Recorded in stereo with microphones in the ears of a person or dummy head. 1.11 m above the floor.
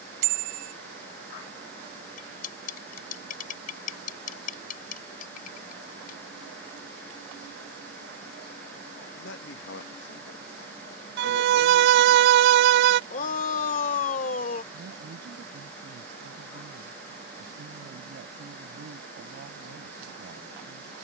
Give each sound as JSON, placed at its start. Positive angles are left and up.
{"t": 0.2, "sound": "a bicycle bell", "side_deg": -50}
{"t": 2.2, "sound": "cutlery clinking", "side_deg": 45}
{"t": 9.2, "sound": "a man speaking", "side_deg": 70}
{"t": 11.2, "sound": "a violin", "side_deg": -70}
{"t": 13.1, "sound": "a shout", "side_deg": 55}
{"t": 14.7, "sound": "a woman speaking", "side_deg": -55}